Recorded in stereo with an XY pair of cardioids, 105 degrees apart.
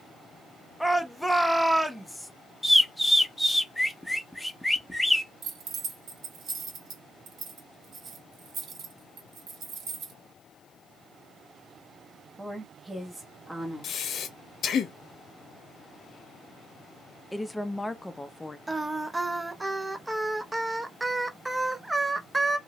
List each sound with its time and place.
0.8 s a shout: straight ahead, 0.9 m
2.6 s a bird: straight ahead, 0.9 m
5.4 s keys jangling: 60° right, 1.4 m
12.4 s a woman speaking: 20° right, 1.3 m
13.8 s breathing: 60° left, 0.7 m
17.3 s a woman speaking: 10° left, 0.6 m
18.7 s singing: 15° right, 0.6 m